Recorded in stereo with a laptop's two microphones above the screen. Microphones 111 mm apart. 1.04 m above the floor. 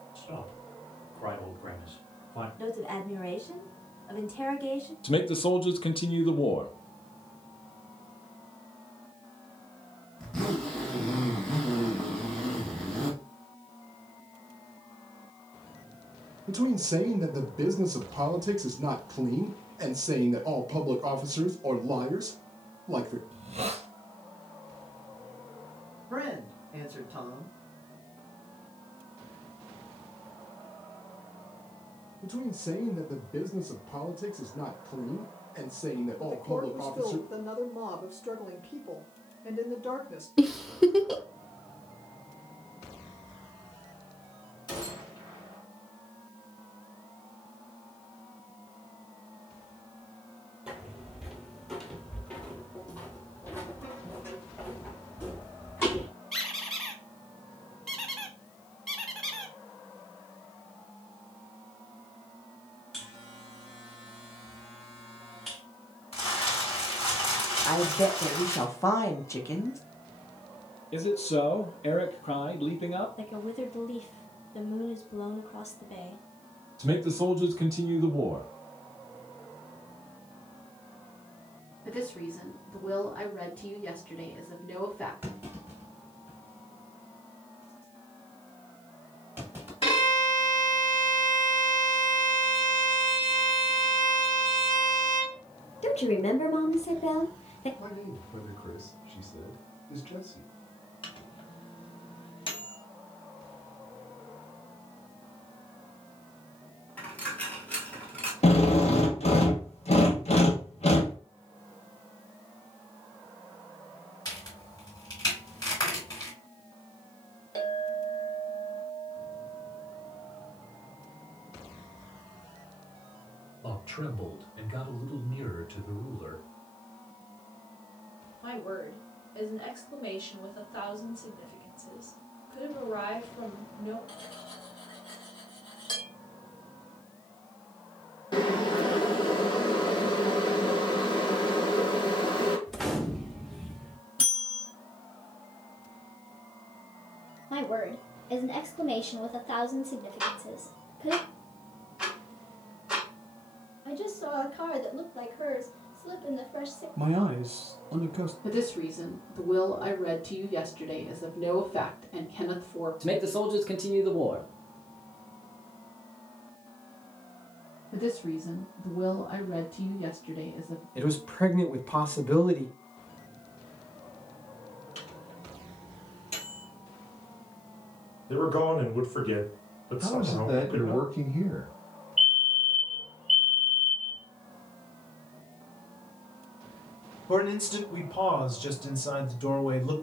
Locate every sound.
0.1 s a man speaking: 55° left (ahead or behind), 3 m; by 2.5 s 50° left (ahead or behind), 1.6 m
2.6 s a woman speaking: 20° left (ahead or behind), 2 m
5.0 s a man speaking: 50° left (ahead or behind), 0.6 m
10.2 s a zipper: 5° left (ahead or behind), 0.9 m
16.5 s a man speaking: 35° right (ahead or behind), 0.8 m
23.3 s a hiss: 70° right (ahead or behind), 0.5 m
26.1 s a man speaking: 15° right (ahead or behind), 0.7 m
32.2 s a man speaking: 15° left (ahead or behind), 0.7 m
36.2 s a woman speaking: 20° left (ahead or behind), 1.3 m
40.4 s a giggle: 5° right (ahead or behind), 0.6 m
44.7 s a gunshot: 40° left (ahead or behind), 2 m
50.7 s footsteps: 5° right (ahead or behind), 1.2 m; by 56.1 s 20° left (ahead or behind), 2.5 m
56.3 s a squeak: centre (ahead or behind), 1.0 m
62.9 s a buzzer: centre (ahead or behind), 1.6 m
66.1 s crumpling: 65° left (ahead or behind), 3 m
67.7 s a woman speaking: 25° left (ahead or behind), 0.6 m
70.9 s a man speaking: 75° left (ahead or behind), 0.9 m
73.2 s a woman speaking: 80° left, 1.2 m
76.8 s a man speaking: 30° right (ahead or behind), 1.4 m
81.8 s a woman speaking: 10° left (ahead or behind), 1.6 m
85.2 s a clunk: 20° right (ahead or behind), 1.4 m
89.8 s a violin: 55° left (ahead or behind), 3 m
95.8 s a woman speaking: 75° left (ahead or behind), 0.6 m
97.8 s a man speaking: 75° left (ahead or behind), 2.5 m
101.0 s a microwave: 50° left (ahead or behind), 0.9 m
107.0 s a dropped coin: 15° left (ahead or behind), 1.2 m
108.4 s a drill: 70° left (ahead or behind), 0.7 m
114.2 s a crack: 35° left (ahead or behind), 2.5 m
117.5 s a clink: 35° left (ahead or behind), 1.1 m
123.6 s a man speaking: 60° left (ahead or behind), 3 m
128.4 s a woman speaking: 45° left (ahead or behind), 2.5 m
134.1 s cutlery clinking: 45° left (ahead or behind), 1.4 m
138.3 s boiling: 45° left (ahead or behind), 1.0 m
142.7 s a gunshot: centre (ahead or behind), 0.7 m
144.2 s a bell: 55° left (ahead or behind), 1.8 m
147.5 s a woman speaking: 80° left, 1.5 m
150.2 s ticking: 5° right (ahead or behind), 0.9 m
153.8 s a woman speaking: 60° left (ahead or behind), 1.4 m
157.0 s a man speaking: 65° right (ahead or behind), 0.5 m
158.4 s a woman speaking: 70° left (ahead or behind), 2 m
163.0 s a man speaking: 5° left (ahead or behind), 0.7 m
167.9 s a woman speaking: 55° left (ahead or behind), 1.0 m
170.9 s a man speaking: 15° left (ahead or behind), 1.0 m
174.9 s a microwave: 80° left, 1.5 m
178.3 s a man speaking: 65° left (ahead or behind), 2 m
180.0 s a man speaking: 5° left (ahead or behind), 1.0 m
182.2 s a fire alarm: 5° right (ahead or behind), 1.2 m
187.3 s a man speaking: 45° left (ahead or behind), 1.3 m